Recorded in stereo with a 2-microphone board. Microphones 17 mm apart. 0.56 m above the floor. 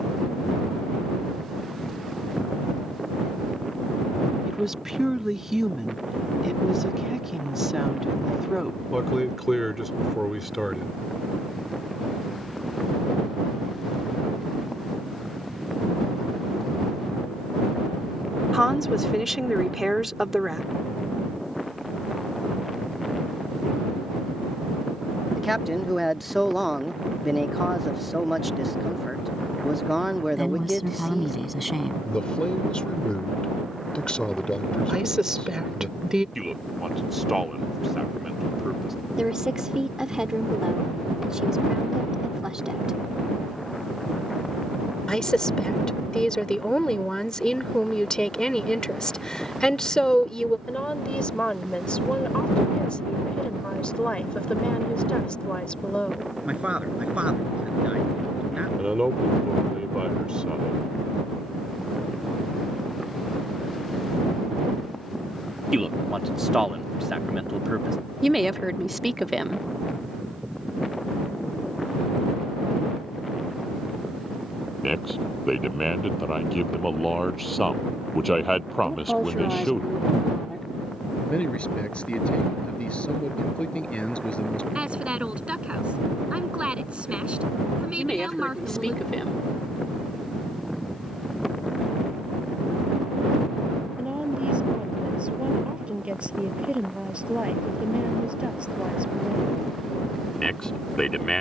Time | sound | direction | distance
4.5 | a woman speaking | 30° right (ahead or behind) | ?
8.9 | a man speaking | 10° right (ahead or behind) | ?
18.5 | a woman speaking | 25° right (ahead or behind) | ?
25.4 | a man speaking | 10° right (ahead or behind) | ?
30.4 | a woman speaking | 10° right (ahead or behind) | ?
32.0 | a man speaking | 55° left (ahead or behind) | ?
34.9 | a woman speaking | 40° right (ahead or behind) | ?
36.4 | a man speaking | 15° right (ahead or behind) | ?
39.2 | a woman speaking | 35° right (ahead or behind) | ?
45.1 | a woman speaking | 35° left (ahead or behind) | ?
50.7 | a woman speaking | 65° left (ahead or behind) | ?
56.5 | a man speaking | 85° right | ?
58.8 | a man speaking | 60° right (ahead or behind) | ?
65.7 | a man speaking | 30° right (ahead or behind) | ?
68.2 | a woman speaking | 15° right (ahead or behind) | ?
74.8 | a man speaking | centre (ahead or behind) | ?
78.8 | a woman speaking | 25° left (ahead or behind) | ?
81.2 | a man speaking | 75° left (ahead or behind) | ?
84.8 | a woman speaking | 80° right | ?
88.0 | a woman speaking | 25° left (ahead or behind) | ?
94.0 | a woman speaking | 75° right (ahead or behind) | ?
100.4 | a man speaking | 30° left (ahead or behind) | ?